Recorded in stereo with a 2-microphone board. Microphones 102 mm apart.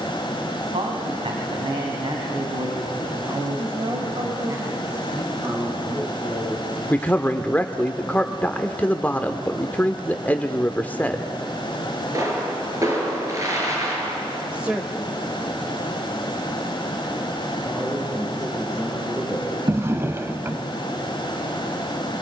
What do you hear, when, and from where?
0.7 s a man speaking: 70° right (ahead or behind), 3 m; by 4.6 s 35° right (ahead or behind), 3.5 m
3.6 s a woman speaking: 55° right (ahead or behind), 3 m
5.2 s a man speaking: 35° right (ahead or behind), 6.5 m
6.9 s a man speaking: 15° left (ahead or behind), 1.0 m
12.1 s a pop: 30° right (ahead or behind), 6.5 m
14.5 s a woman speaking: 10° right (ahead or behind), 1.8 m
17.6 s a man speaking: 15° right (ahead or behind), 8 m
19.7 s a drawer: 25° right (ahead or behind), 0.9 m